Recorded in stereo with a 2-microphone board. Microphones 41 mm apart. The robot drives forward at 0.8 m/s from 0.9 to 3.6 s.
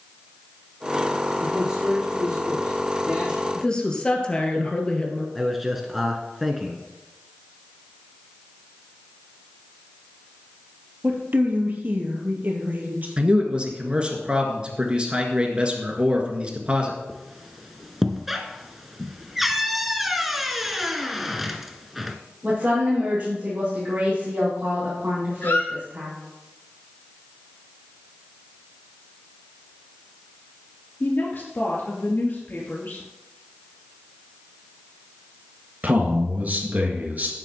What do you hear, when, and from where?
1.4 s a man speaking: 15° right (ahead or behind), 5.5 m; by 3.4 s 20° right (ahead or behind), 4 m
3.5 s a woman speaking: 20° left (ahead or behind), 2 m
5.3 s a man speaking: 5° right (ahead or behind), 1.3 m
11.0 s a woman speaking: 45° right (ahead or behind), 2.5 m
13.2 s a man speaking: 25° right (ahead or behind), 1.7 m
17.1 s a squeak: 5° right (ahead or behind), 0.8 m
22.4 s a woman speaking: 30° right (ahead or behind), 5.5 m
25.4 s a squeak: 60° left (ahead or behind), 4 m
31.0 s a woman speaking: 50° left (ahead or behind), 2.5 m
35.8 s a man speaking: 40° right (ahead or behind), 1.9 m